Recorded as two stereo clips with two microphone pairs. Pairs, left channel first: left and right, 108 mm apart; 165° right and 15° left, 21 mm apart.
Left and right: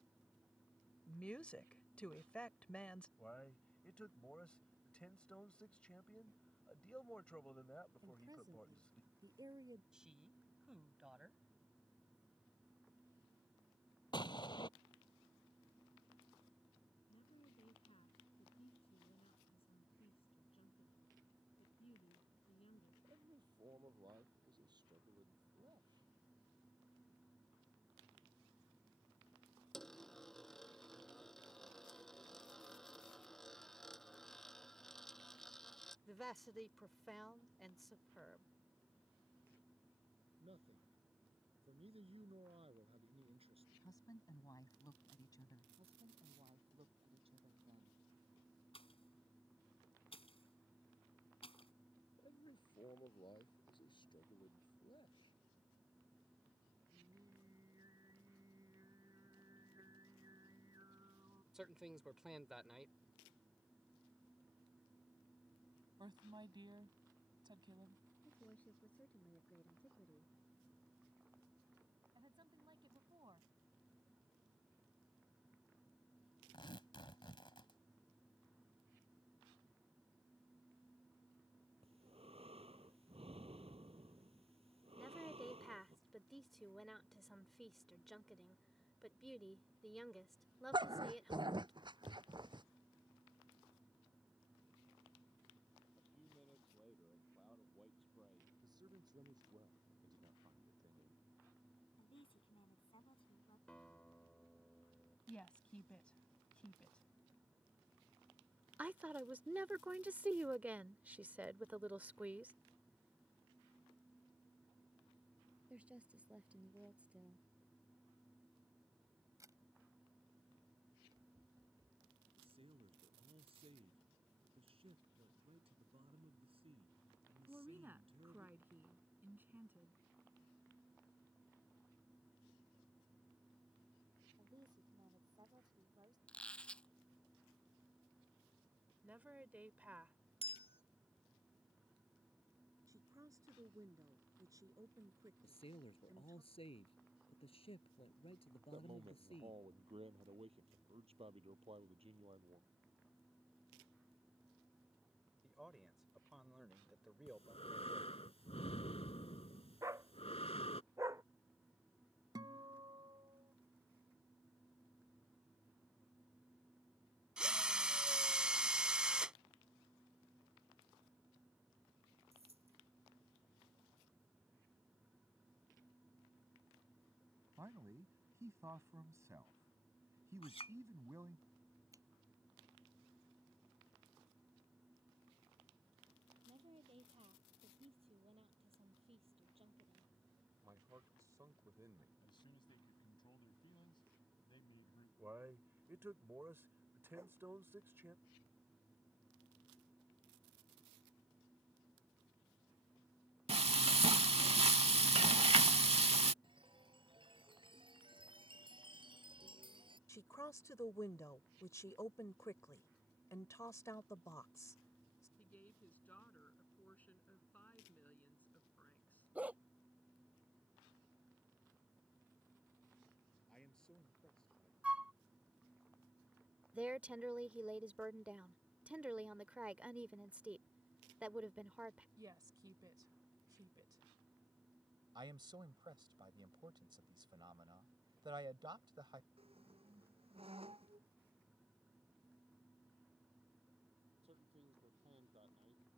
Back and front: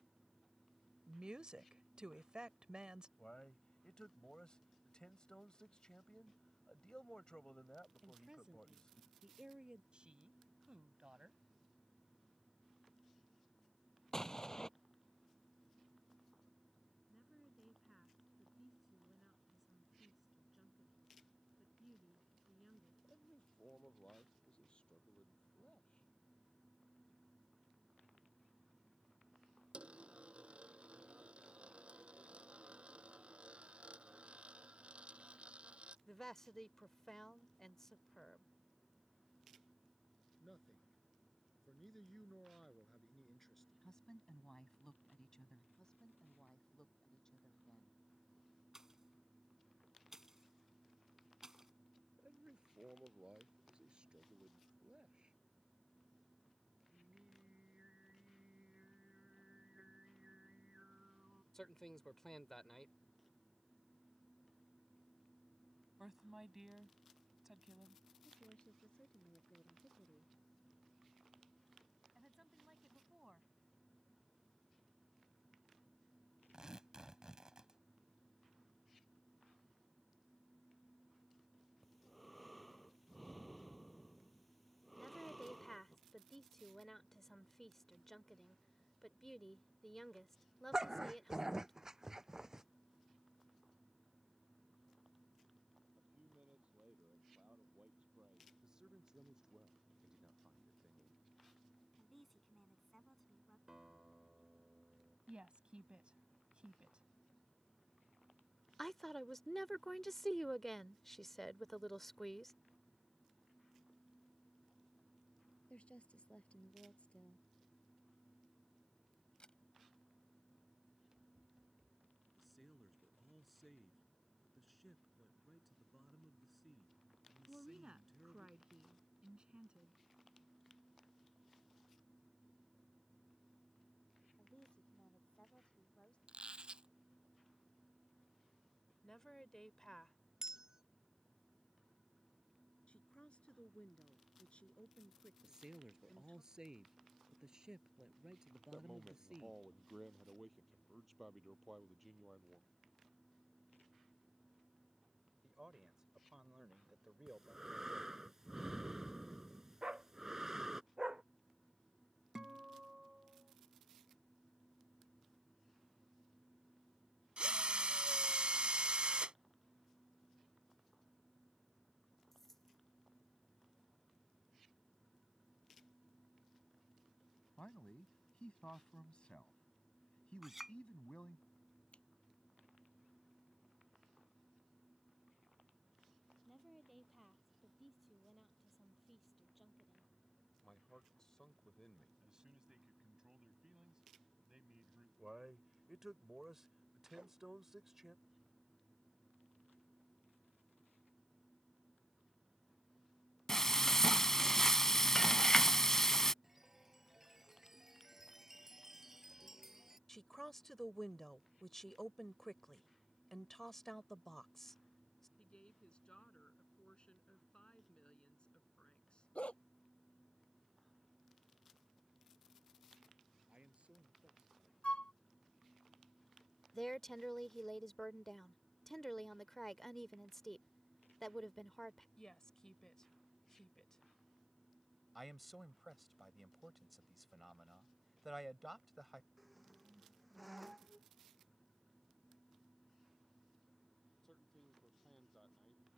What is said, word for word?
Music to effect man's... Why, it took Morris, ten stone six champion, a deal more trouble than that before and he put parties. The area... She? Who, daughter? Never a day passed that these two went out to some feast or junket. But Beauty, the youngest... Every form of life is a struggle in flesh. Vivacity profound and superb. Nothing, for neither you nor I will have any interest. Husband and wife looked at each other. Husband and wife looked at each other then. Every form of life is a struggle in flesh. Certain things were planned that night. Bertha, my dear, said Caleb. His voices were certainly of great antiquity. I've had something like it before. Never a day passed, but these two went out to some feast or junketing. But Beauty, the youngest, loved to stay at home. Servants rummaged well and did not find a thing. And these he commanded several to be brought. Yes, keep it. Keep it. I thought I was never going to see you again, she said with a little squeeze. There's justice left in the world still. The sailors were all saved. The ship went right to the bottom of the sea. Marina, cried he, enchanted. Never a day passed. She crossed to the window, which she opened quickly. The sailors were all saved, but the ship went right to the bottom of the sea. That moment in the hall when Graham had awakened and urged Bobby to reply with a genuine warning. The audience, upon learning that the real Barbara Finally, he thought for himself. He was even willing... Never a day passed, but these two went out to some feast or junketing. My heart sunk within me. As soon as they could control their feelings, they made her... Why, it took Morris a ten stone six champ... She crossed to the window, which she opened quickly, and tossed out the box. He gave his daughter a portion of five millions of francs. I am so impressed. There tenderly he laid his burden down, tenderly on the crag, uneven and steep. That would have been hard. Yes, keep it. Keep it. I am so impressed by the importance of these phenomena that I adopt the hypothesis. Certain things were planned that night.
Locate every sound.
1.1 s a woman speaking: 15° left
3.2 s a man speaking: 170° left
8.0 s a woman speaking: 40° right
9.9 s a woman speaking: 5° right
14.1 s an explosion: 135° left
17.1 s a woman speaking: 100° left
23.0 s a man speaking: 135° right
29.7 s a dropped coin: 5° left
36.1 s a man speaking: 175° left
40.4 s a man speaking: 85° right
43.8 s a woman speaking: 140° left
45.7 s a woman speaking: 105° right
48.7 s a pop: 80° left
52.2 s a man speaking: 55° left
56.9 s singing: 35° right
61.5 s a man speaking: 165° right
66.0 s a woman speaking: 55° right
68.2 s a woman speaking: 170° left
72.2 s a woman speaking: 55° right
76.5 s tearing paper: 65° left
81.8 s breathing: 75° right
85.0 s a woman speaking: 175° left
90.7 s a dog barking: 50° right
96.0 s a man speaking: straight ahead
98.6 s a man speaking: 40° right
102.0 s a woman speaking: 115° left
103.7 s a guitar: 25° left
105.3 s a woman speaking: 15° left
108.8 s a woman speaking: 125° right
115.7 s a woman speaking: 165° right
119.4 s a camera shutter: 135° right
120.9 s running footsteps: 35° right
122.4 s a man speaking: 75° right
127.5 s a woman speaking: 20° right
134.4 s a woman speaking: 135° right
136.3 s a squeak: 15° left
139.0 s a woman speaking: 150° right
140.4 s a bell: 70° left
142.9 s a woman speaking: 145° right
145.4 s a man speaking: 70° left
148.7 s a man speaking: 75° right
155.4 s a man speaking: 5° right
157.3 s breathing: 80° left
159.8 s a dog barking: 30° right
162.3 s a guitar: 45° right
167.4 s a drill: 10° right
172.3 s keys jangling: 90° right
177.6 s a man speaking: 145° right
180.4 s a clink: 95° left
181.9 s a finger snap: 145° right
186.4 s a woman speaking: 70° right
190.6 s a man speaking: 125° right
192.2 s a man speaking: 65° left
195.2 s a man speaking: 40° right
197.2 s a whoosh: 25° right
203.5 s frying: 95° right
206.4 s a chime: 55° right
210.1 s a woman speaking: 130° left
215.4 s a woman speaking: 165° left
219.3 s a dog barking: 165° right
223.5 s a man speaking: 10° left
224.8 s a flute: 165° right
226.7 s a woman speaking: 135° right
232.2 s a woman speaking: 120° right
235.2 s a man speaking: 75° right
239.4 s a squeak: 70° right
244.2 s a man speaking: 95° right